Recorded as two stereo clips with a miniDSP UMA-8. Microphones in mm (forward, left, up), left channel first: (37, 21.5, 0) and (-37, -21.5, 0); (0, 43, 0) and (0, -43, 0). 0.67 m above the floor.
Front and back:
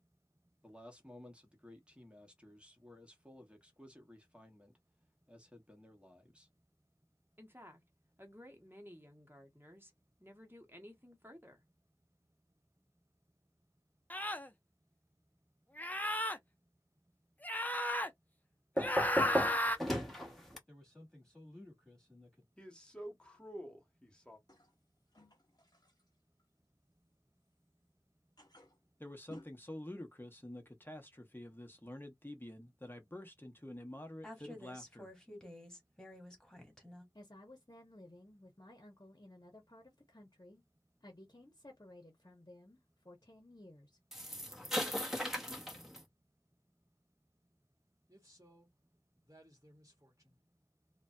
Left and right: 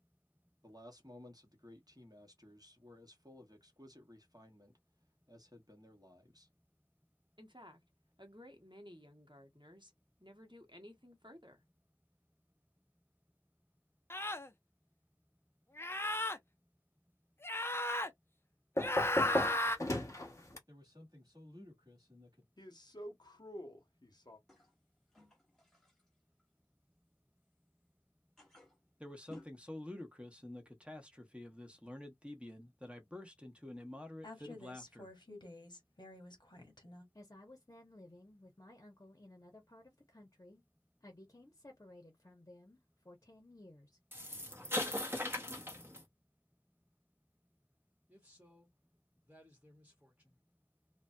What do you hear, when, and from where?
0.6 s a man speaking: 75° right, 1.0 m
7.4 s a woman speaking: 90° right, 0.9 m
14.1 s a scream: 75° left, 0.5 m
18.8 s knocking: 115° left, 0.9 m
20.7 s a man speaking: 55° right, 1.3 m
22.6 s a man speaking: 105° left, 0.9 m
24.5 s a toilet flushing: 5° left, 1.1 m
29.0 s a man speaking: 20° right, 0.8 m
34.2 s a woman speaking: 110° left, 1.3 m
37.1 s a woman speaking: 50° left, 0.8 m
44.1 s an explosion: 65° right, 1.1 m
48.1 s a man speaking: 155° right, 1.2 m